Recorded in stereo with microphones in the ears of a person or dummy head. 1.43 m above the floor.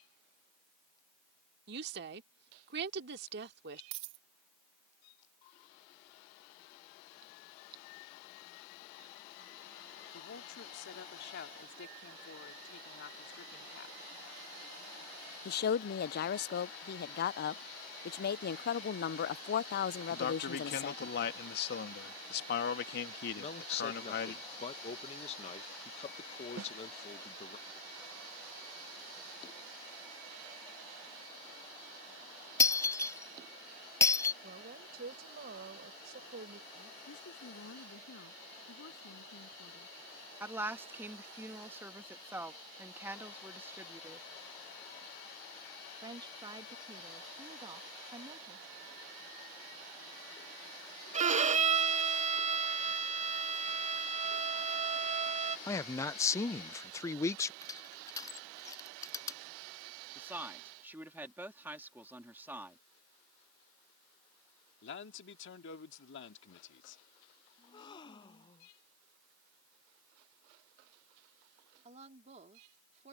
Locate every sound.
1.7 s a woman speaking: 65° right (ahead or behind)
3.9 s a dropped coin: 35° right (ahead or behind)
10.1 s a woman speaking: 65° left (ahead or behind)
15.4 s a woman speaking: 60° left (ahead or behind)
20.1 s a man speaking: 60° left (ahead or behind)
23.4 s a man speaking: 35° left (ahead or behind)
26.6 s a snare drum: 80° right
32.6 s breaking glass: 15° left (ahead or behind)
34.4 s a woman speaking: 60° right (ahead or behind)
37.1 s a woman speaking: 80° left
40.4 s a woman speaking: 15° right (ahead or behind)
46.0 s a woman speaking: 25° right (ahead or behind)
51.1 s a violin: 40° right (ahead or behind)
55.7 s a man speaking: 20° left (ahead or behind)
57.6 s crushing: 20° left (ahead or behind)
60.1 s a woman speaking: 10° right (ahead or behind)
64.8 s a man speaking: 70° left (ahead or behind)
67.6 s a gasp: 25° left (ahead or behind)
71.8 s a woman speaking: 40° right (ahead or behind)